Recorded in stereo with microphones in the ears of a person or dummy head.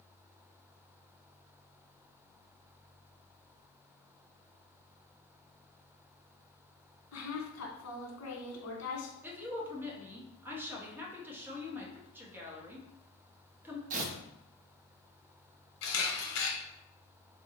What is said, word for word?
A half cup full of grated or diced... If you will permit me, I shall be happy to show you my picture gallery. Come...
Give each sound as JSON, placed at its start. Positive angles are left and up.
{"t": 7.1, "sound": "a woman speaking", "side_deg": 75, "distance_m": 1.1}
{"t": 9.2, "sound": "a woman speaking", "side_deg": -10, "distance_m": 0.6}
{"t": 13.9, "sound": "tearing paper", "side_deg": -40, "distance_m": 0.6}
{"t": 15.8, "sound": "a camera shutter", "side_deg": 80, "distance_m": 0.7}